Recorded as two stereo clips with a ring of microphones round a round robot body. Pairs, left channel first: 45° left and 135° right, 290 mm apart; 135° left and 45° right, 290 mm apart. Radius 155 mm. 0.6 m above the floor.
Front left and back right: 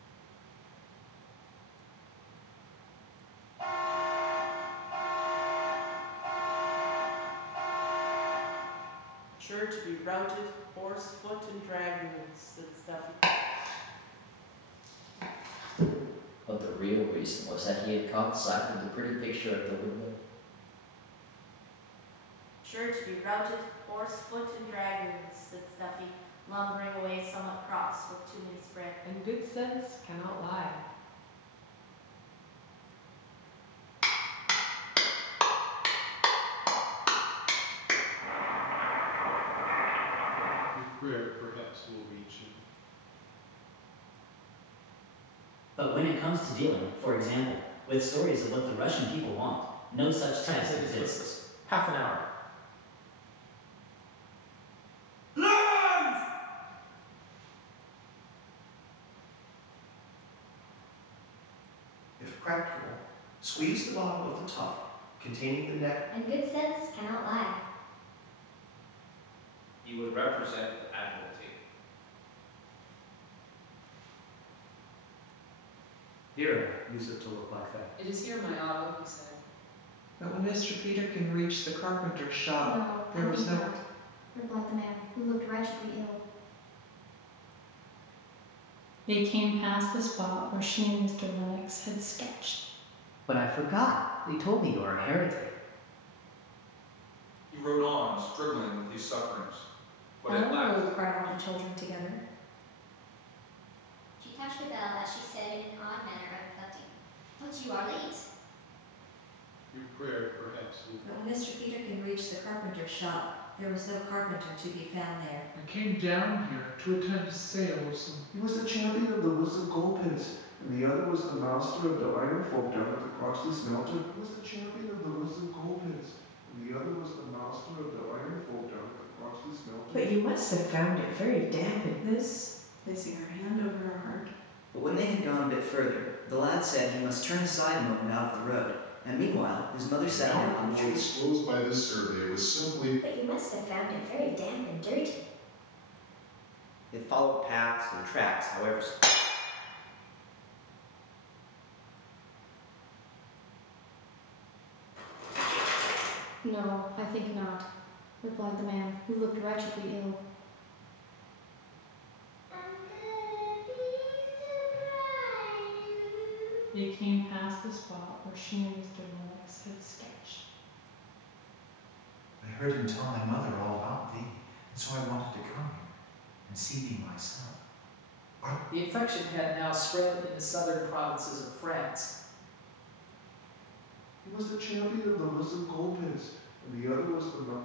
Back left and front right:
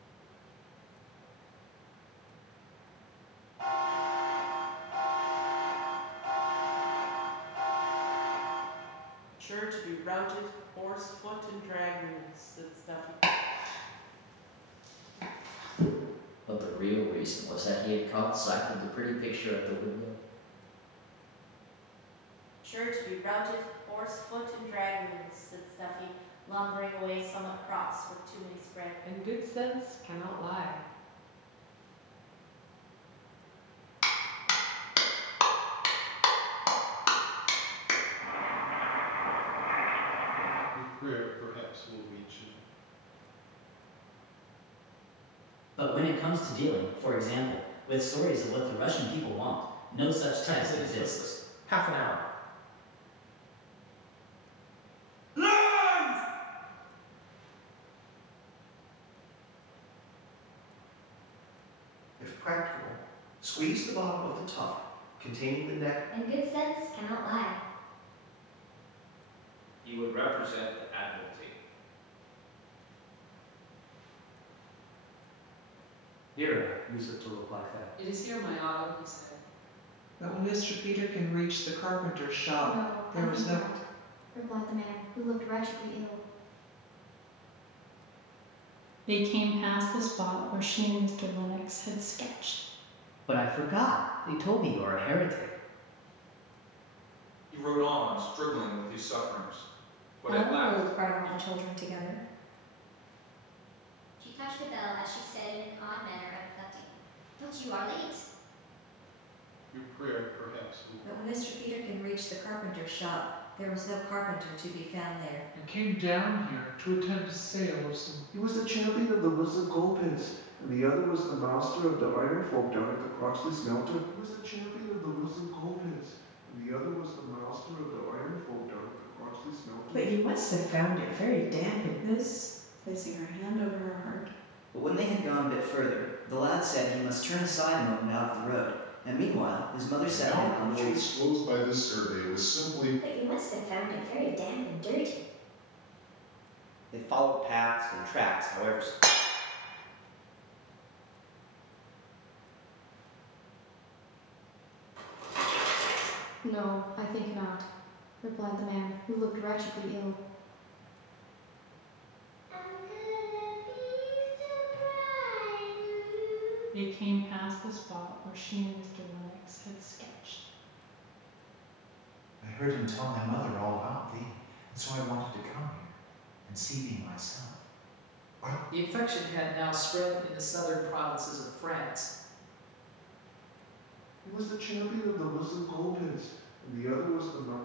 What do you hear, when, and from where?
3.6 s a buzzer: 65° right, 1.0 m
9.4 s a woman speaking: 90° left, 0.6 m
13.2 s chopping: 110° right, 0.6 m
16.5 s a man speaking: 115° left, 1.0 m
22.6 s a woman speaking: 160° right, 1.3 m
29.1 s a woman speaking: 5° right, 0.6 m
34.0 s a clap: 130° left, 0.7 m
38.1 s boiling: 155° right, 1.0 m
40.7 s a man speaking: 70° left, 1.2 m
45.8 s a man speaking: 145° left, 1.5 m
50.5 s a man speaking: 125° left, 0.6 m
55.4 s a shout: 125° right, 1.5 m
62.2 s a man speaking: 10° right, 1.7 m
66.1 s a woman speaking: 95° left, 0.9 m
69.8 s a man speaking: 10° right, 1.7 m
76.4 s a man speaking: 70° left, 0.8 m
78.0 s a woman speaking: 40° left, 1.8 m
80.2 s a woman speaking: 120° left, 0.9 m
82.7 s a woman speaking: 45° left, 1.8 m
89.1 s a woman speaking: 90° right, 0.6 m
93.3 s a man speaking: 105° left, 0.6 m
97.5 s a man speaking: 40° left, 1.9 m
100.3 s a woman speaking: 25° right, 0.7 m
104.2 s a woman speaking: 65° right, 1.3 m
109.7 s a man speaking: 15° right, 1.8 m
111.0 s a woman speaking: 170° right, 0.8 m
115.5 s a woman speaking: 160° right, 1.4 m
118.3 s a man speaking: 40° left, 1.0 m
124.1 s a man speaking: 120° right, 1.1 m
129.9 s a woman speaking: 125° left, 0.7 m
132.0 s a woman speaking: 20° left, 1.0 m
134.7 s a man speaking: 80° left, 0.8 m
140.1 s a man speaking: 125° right, 1.3 m
143.0 s a woman speaking: 30° left, 1.8 m
146.9 s a man speaking: 10° left, 0.6 m
149.0 s breaking glass: 10° right, 1.8 m
155.0 s a drawer: 10° right, 0.8 m
156.4 s a woman speaking: 170° right, 0.6 m
162.5 s singing: 45° right, 0.5 m
166.7 s a woman speaking: 10° right, 0.7 m
172.4 s a man speaking: 125° right, 1.0 m
178.7 s a man speaking: 30° right, 0.9 m
184.2 s a man speaking: 85° left, 0.9 m